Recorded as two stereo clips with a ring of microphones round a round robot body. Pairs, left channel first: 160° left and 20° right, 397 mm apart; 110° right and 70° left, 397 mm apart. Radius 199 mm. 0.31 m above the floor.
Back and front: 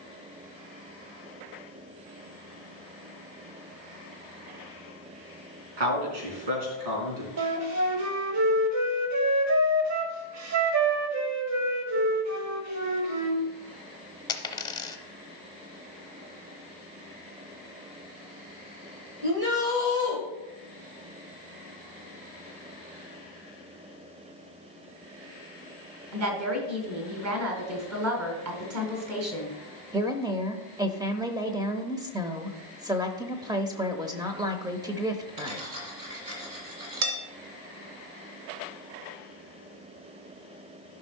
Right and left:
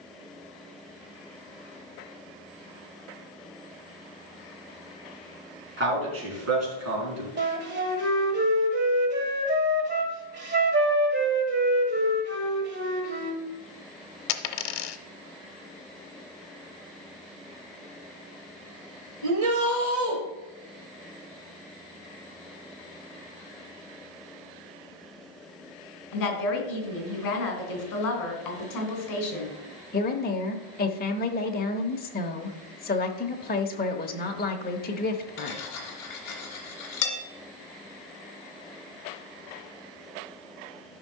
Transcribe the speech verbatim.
How did she first come to be? And that very evening he ran up against the lover at the Temple station. Here and there, a family lay down in the snow, selecting a place where it was not likely to drift much.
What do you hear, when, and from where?
5.8 s a man speaking: 5° left, 4 m; by 7.3 s 20° left, 4 m
7.4 s a flute: 10° left, 1.4 m
14.3 s a dropped coin: 125° right, 0.8 m
19.2 s a shout: 25° left, 1.9 m
26.1 s a woman speaking: 75° right, 3 m
29.9 s a woman speaking: 90° right, 0.9 m
35.4 s cutlery clinking: 65° right, 2 m